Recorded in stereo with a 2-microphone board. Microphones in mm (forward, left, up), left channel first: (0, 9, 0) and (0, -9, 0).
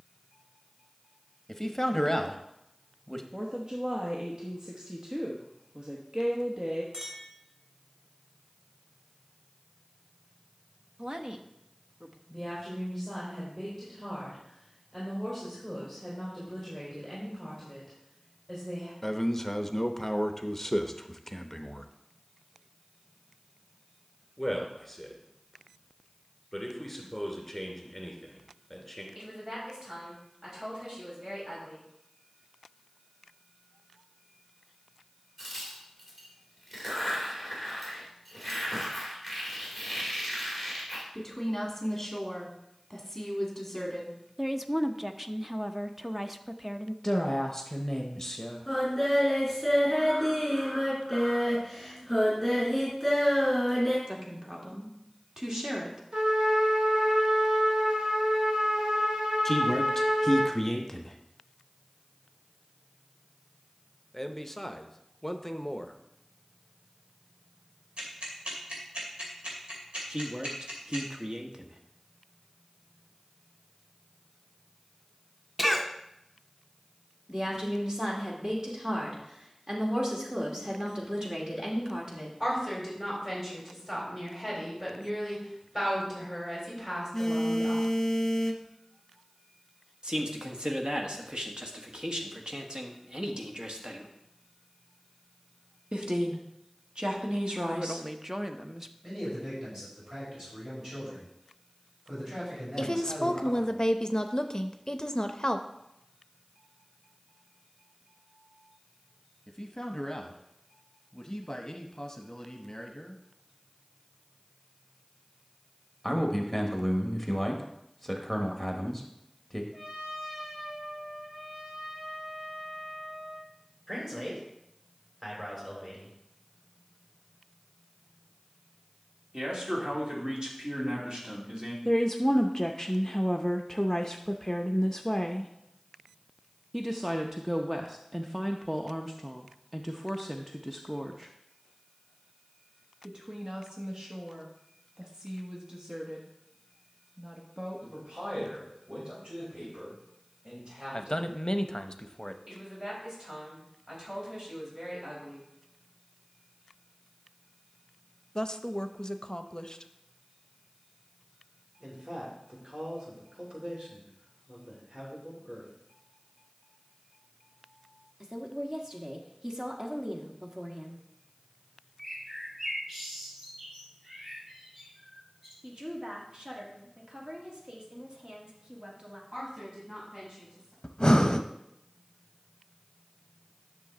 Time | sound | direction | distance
1.5 | a man speaking | 15° left (ahead or behind) | 1.1 m
3.3 | a woman speaking | 45° right (ahead or behind) | 1.0 m
6.9 | a clink | 35° right (ahead or behind) | 3 m
11.0 | a woman speaking | 55° right (ahead or behind) | 0.9 m
12.3 | a woman speaking | 15° right (ahead or behind) | 4 m
19.0 | a man speaking | 15° left (ahead or behind) | 0.8 m
24.4 | a man speaking | 10° left (ahead or behind) | 2.5 m
29.1 | a woman speaking | 50° right (ahead or behind) | 5.5 m
35.4 | a crack | 15° right (ahead or behind) | 3 m
41.1 | a woman speaking | 10° left (ahead or behind) | 2.0 m
44.4 | a woman speaking | 15° right (ahead or behind) | 0.6 m
47.0 | a woman speaking | 15° left (ahead or behind) | 1.0 m
48.7 | singing | centre (ahead or behind) | 4.5 m
54.1 | a woman speaking | 40° right (ahead or behind) | 2 m
56.1 | a trumpet | 75° right (ahead or behind) | 2 m
59.5 | a man speaking | 20° left (ahead or behind) | 1.1 m
64.1 | a man speaking | 15° left (ahead or behind) | 0.7 m
68.0 | ticking | 85° right | 2.5 m
70.1 | a man speaking | 50° right (ahead or behind) | 1.1 m
75.6 | a cough | 10° right (ahead or behind) | 1.1 m
77.3 | a woman speaking | 45° right (ahead or behind) | 2.5 m
82.4 | a woman speaking | 20° right (ahead or behind) | 4 m
87.1 | a phone buzzing | 20° left (ahead or behind) | 1.3 m
90.0 | a man speaking | 60° right (ahead or behind) | 1.4 m
95.9 | a woman speaking | 70° right (ahead or behind) | 1.5 m
97.7 | a woman speaking | 25° right (ahead or behind) | 0.7 m
99.0 | a man speaking | 35° right (ahead or behind) | 5 m
102.8 | a woman speaking | 40° left (ahead or behind) | 0.5 m
109.5 | a man speaking | 35° left (ahead or behind) | 0.8 m
116.0 | a man speaking | 5° left (ahead or behind) | 1.5 m
119.7 | a trumpet | 45° right (ahead or behind) | 4.5 m
123.9 | a man speaking | 25° right (ahead or behind) | 4.5 m
129.3 | a man speaking | 55° right (ahead or behind) | 2.5 m
131.8 | a woman speaking | 15° left (ahead or behind) | 0.6 m
136.7 | a woman speaking | 15° right (ahead or behind) | 0.6 m
143.0 | a woman speaking | 45° right (ahead or behind) | 1.3 m
147.8 | a man speaking | 70° right (ahead or behind) | 4 m
150.9 | a man speaking | 45° left (ahead or behind) | 0.6 m
152.5 | a woman speaking | 35° right (ahead or behind) | 4.5 m
158.3 | a woman speaking | 45° left (ahead or behind) | 0.6 m
161.8 | a man speaking | 70° right (ahead or behind) | 3 m
168.2 | a woman speaking | 35° right (ahead or behind) | 1.5 m
172.0 | a bird | 30° right (ahead or behind) | 3 m
175.6 | a woman speaking | 60° right (ahead or behind) | 2 m
179.3 | a woman speaking | 60° right (ahead or behind) | 5.5 m
180.8 | breathing | 45° left (ahead or behind) | 0.7 m